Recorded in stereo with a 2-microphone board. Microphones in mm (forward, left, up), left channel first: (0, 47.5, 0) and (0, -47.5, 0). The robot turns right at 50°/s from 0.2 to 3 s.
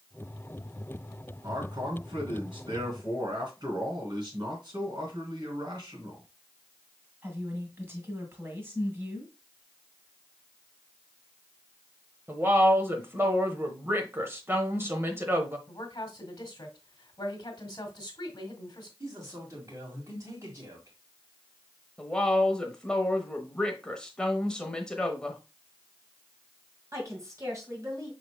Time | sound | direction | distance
1.4 | a man speaking | 135° right | 3 m
7.2 | a woman speaking | 25° right (ahead or behind) | 1.9 m
12.3 | a woman speaking | 25° right (ahead or behind) | 1.0 m
15.7 | a woman speaking | 40° left (ahead or behind) | 1.6 m
19.0 | a man speaking | 30° right (ahead or behind) | 2 m
22.0 | a woman speaking | 10° left (ahead or behind) | 1.0 m
26.9 | a woman speaking | 35° right (ahead or behind) | 2 m